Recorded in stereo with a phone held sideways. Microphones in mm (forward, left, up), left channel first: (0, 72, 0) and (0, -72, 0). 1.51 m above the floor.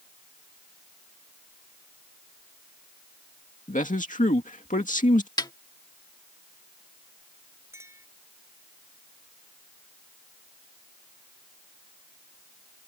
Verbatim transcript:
That is true, but it seems...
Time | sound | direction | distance
3.7 | a man speaking | 70° left (ahead or behind) | ?
5.4 | a snare drum | 30° left (ahead or behind) | ?
7.7 | a clink | 20° right (ahead or behind) | ?